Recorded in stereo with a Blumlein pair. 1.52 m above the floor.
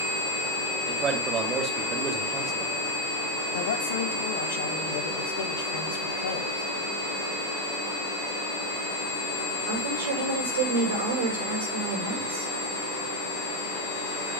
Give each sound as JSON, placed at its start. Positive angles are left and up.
{"t": 0.9, "sound": "a man speaking", "azimuth_deg": -25, "distance_m": 3.0}
{"t": 3.5, "sound": "a woman speaking", "azimuth_deg": 60, "distance_m": 2.0}
{"t": 9.7, "sound": "a woman speaking", "azimuth_deg": -60, "distance_m": 8.5}